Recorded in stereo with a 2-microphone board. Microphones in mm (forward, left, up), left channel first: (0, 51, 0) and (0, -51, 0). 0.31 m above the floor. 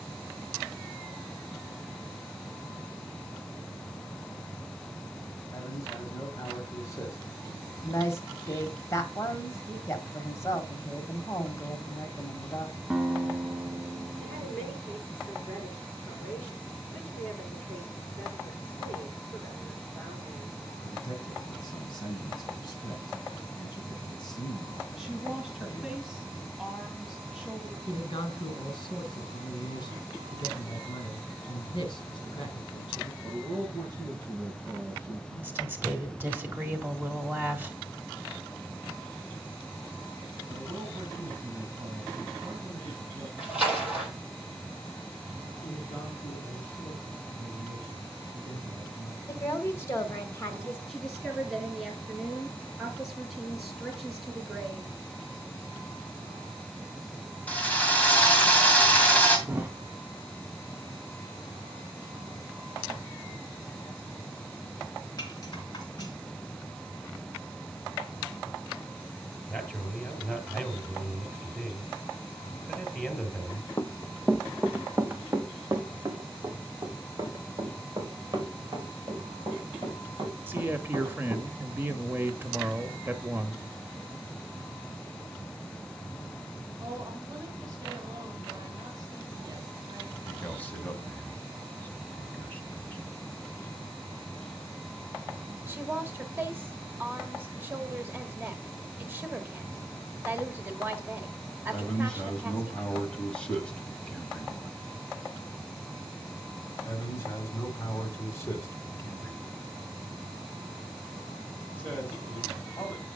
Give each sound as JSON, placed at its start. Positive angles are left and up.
{"t": 5.5, "sound": "a man speaking", "side_deg": 30, "distance_m": 1.3}
{"t": 7.8, "sound": "a woman speaking", "side_deg": 30, "distance_m": 1.4}
{"t": 12.9, "sound": "a guitar", "side_deg": -10, "distance_m": 1.2}
{"t": 14.2, "sound": "a woman speaking", "side_deg": 20, "distance_m": 5.5}
{"t": 20.8, "sound": "a man speaking", "side_deg": 45, "distance_m": 3.0}
{"t": 25.0, "sound": "a woman speaking", "side_deg": -5, "distance_m": 2.0}
{"t": 27.9, "sound": "a man speaking", "side_deg": 50, "distance_m": 2.5}
{"t": 33.2, "sound": "a man speaking", "side_deg": -50, "distance_m": 7.0}
{"t": 35.3, "sound": "a woman speaking", "side_deg": -20, "distance_m": 1.4}
{"t": 40.5, "sound": "a man speaking", "side_deg": -50, "distance_m": 2.5}
{"t": 43.4, "sound": "a splash", "side_deg": -10, "distance_m": 6.5}
{"t": 45.6, "sound": "a man speaking", "side_deg": 15, "distance_m": 3.0}
{"t": 49.3, "sound": "a woman speaking", "side_deg": 25, "distance_m": 1.7}
{"t": 50.9, "sound": "a woman speaking", "side_deg": 0, "distance_m": 4.5}
{"t": 57.5, "sound": "a drill", "side_deg": 15, "distance_m": 2.5}
{"t": 59.5, "sound": "a thud", "side_deg": -25, "distance_m": 0.8}
{"t": 65.2, "sound": "a rattle", "side_deg": 40, "distance_m": 3.5}
{"t": 69.5, "sound": "a man speaking", "side_deg": 10, "distance_m": 1.2}
{"t": 73.8, "sound": "running footsteps", "side_deg": 20, "distance_m": 0.7}
{"t": 80.5, "sound": "a man speaking", "side_deg": -20, "distance_m": 0.9}
{"t": 86.8, "sound": "a woman speaking", "side_deg": -40, "distance_m": 2.5}
{"t": 90.2, "sound": "a man speaking", "side_deg": 15, "distance_m": 1.6}
{"t": 95.7, "sound": "a woman speaking", "side_deg": -20, "distance_m": 1.1}
{"t": 101.7, "sound": "a man speaking", "side_deg": 10, "distance_m": 1.9}
{"t": 106.8, "sound": "a man speaking", "side_deg": 25, "distance_m": 2.0}
{"t": 111.8, "sound": "a man speaking", "side_deg": 15, "distance_m": 1.7}